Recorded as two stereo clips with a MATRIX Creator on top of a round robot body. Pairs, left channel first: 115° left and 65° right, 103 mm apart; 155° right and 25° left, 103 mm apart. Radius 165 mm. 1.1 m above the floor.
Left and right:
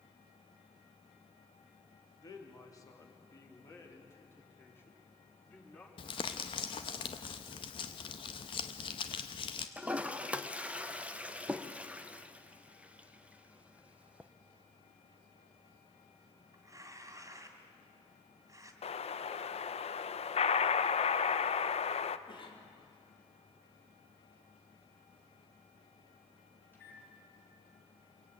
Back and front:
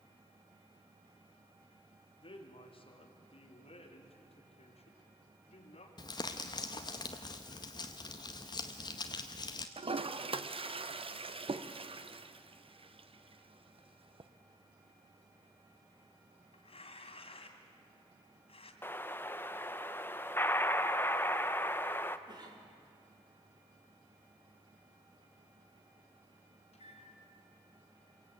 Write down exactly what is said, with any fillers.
Then, my son, being led into temptation, did not.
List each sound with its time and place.
2.2 s a man speaking: 165° left, 3.5 m; by 5.9 s 175° right, 5 m
6.0 s crumpling: 155° left, 0.6 m
9.8 s a toilet flushing: 10° left, 1.3 m
16.5 s tearing paper: 130° right, 2.5 m
18.8 s an explosion: 130° left, 0.8 m
22.3 s a cough: 70° left, 4 m
26.7 s a microwave: 175° right, 4 m